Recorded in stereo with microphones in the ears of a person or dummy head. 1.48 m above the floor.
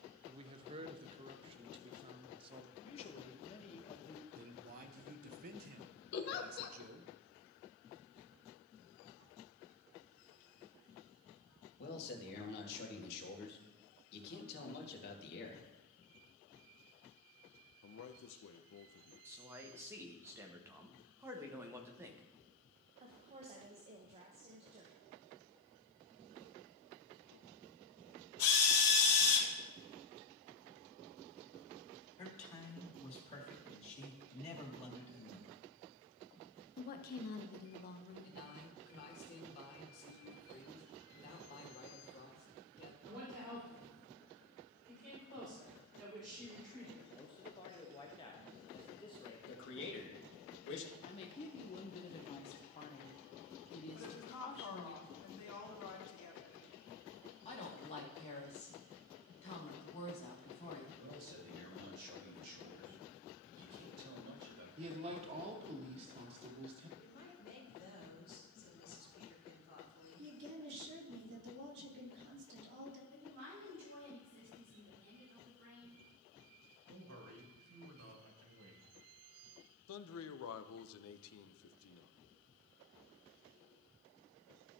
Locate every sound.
0.3 s a man speaking: 30° right (ahead or behind), 0.7 m
2.8 s a man speaking: 35° left (ahead or behind), 1.0 m
4.3 s a man speaking: 45° right (ahead or behind), 0.8 m
6.1 s a giggle: 60° left (ahead or behind), 0.9 m
11.8 s a man speaking: 55° left (ahead or behind), 1.6 m
17.8 s a man speaking: 65° left (ahead or behind), 0.5 m
19.2 s a man speaking: 10° right (ahead or behind), 1.2 m
23.0 s a woman speaking: 35° right (ahead or behind), 0.9 m
28.4 s a drill: 75° left (ahead or behind), 3 m
32.2 s a man speaking: 35° left (ahead or behind), 2.5 m
36.8 s a woman speaking: 45° left (ahead or behind), 0.6 m
38.2 s a man speaking: 55° left (ahead or behind), 2 m
43.0 s a woman speaking: 20° right (ahead or behind), 4 m
47.1 s a man speaking: 25° left (ahead or behind), 0.9 m
49.5 s a man speaking: 70° left (ahead or behind), 1.5 m
50.9 s a woman speaking: 35° left (ahead or behind), 0.8 m
54.0 s a woman speaking: 80° left, 1.6 m
57.5 s a woman speaking: 35° left (ahead or behind), 2 m
61.0 s a man speaking: 60° right (ahead or behind), 3.5 m
64.8 s a man speaking: 35° right (ahead or behind), 1.2 m
67.0 s a woman speaking: 50° left (ahead or behind), 3 m
70.2 s a woman speaking: 60° right (ahead or behind), 2.5 m
73.1 s a woman speaking: 45° right (ahead or behind), 3.5 m
76.9 s a man speaking: 85° right, 2.0 m
79.9 s a man speaking: 85° left, 0.6 m